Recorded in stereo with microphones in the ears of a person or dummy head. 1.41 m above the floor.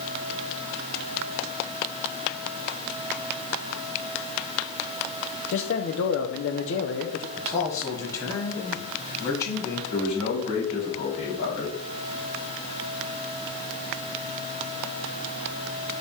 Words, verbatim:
Just have the door open, then the jailer. Tall soldier turned and merchant. There was no great difficulty about it.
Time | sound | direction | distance
5.5 | a man speaking | 65° left (ahead or behind) | 1.0 m
7.4 | a man speaking | 20° left (ahead or behind) | 1.3 m
9.9 | a man speaking | 65° left (ahead or behind) | 4 m